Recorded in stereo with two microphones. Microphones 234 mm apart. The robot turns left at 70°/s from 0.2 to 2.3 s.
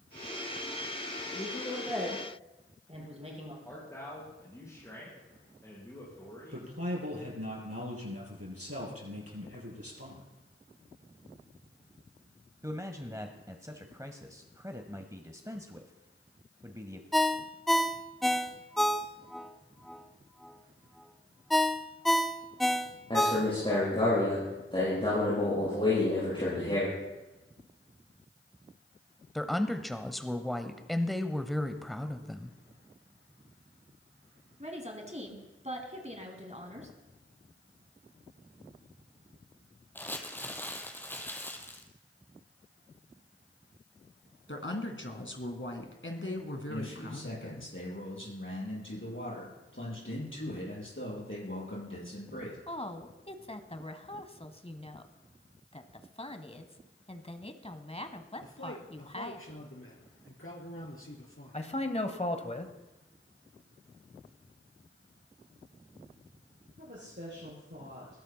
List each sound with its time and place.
1.4 s a woman speaking: 40° left, 6.5 m; by 3.5 s 30° right, 6.5 m
3.6 s a man speaking: 15° left (ahead or behind), 8 m
6.5 s a man speaking: 80° right, 6 m
12.6 s a man speaking: 15° right (ahead or behind), 1.1 m
17.1 s a ringtone: centre (ahead or behind), 0.6 m
23.1 s a man speaking: 25° left (ahead or behind), 9.5 m
29.4 s a woman speaking: centre (ahead or behind), 0.9 m
34.6 s a woman speaking: 30° right (ahead or behind), 3 m
40.0 s crumpling: 10° left (ahead or behind), 1.9 m
44.5 s a woman speaking: 60° left (ahead or behind), 3 m
46.7 s a man speaking: 60° left (ahead or behind), 7.5 m
52.7 s a woman speaking: 25° left (ahead or behind), 1.4 m
58.4 s a man speaking: 65° left (ahead or behind), 4.5 m
61.5 s a man speaking: 30° left (ahead or behind), 1.4 m
66.8 s a woman speaking: 50° right (ahead or behind), 6 m